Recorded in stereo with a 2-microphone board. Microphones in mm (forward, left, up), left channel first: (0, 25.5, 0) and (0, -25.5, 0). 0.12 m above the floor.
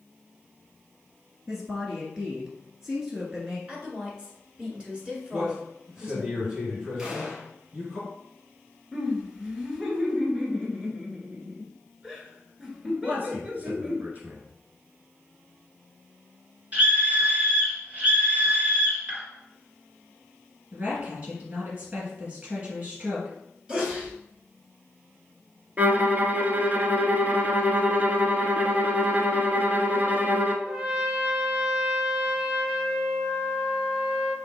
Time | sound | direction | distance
1.5 | a woman speaking | 10° right (ahead or behind) | 1.4 m
3.7 | a woman speaking | 20° right (ahead or behind) | 1.6 m
5.3 | a man speaking | 15° right (ahead or behind) | 2 m
7.0 | a gunshot | 20° right (ahead or behind) | 1.4 m
8.9 | laughter | 10° right (ahead or behind) | 1.4 m
13.0 | a man speaking | 35° right (ahead or behind) | 1.5 m
16.7 | a scream | 30° right (ahead or behind) | 1.7 m
20.7 | a woman speaking | 30° right (ahead or behind) | 2.5 m
23.7 | a sneeze | 20° right (ahead or behind) | 1.3 m
25.8 | a violin | 35° right (ahead or behind) | 0.6 m
30.6 | a trumpet | 15° right (ahead or behind) | 0.8 m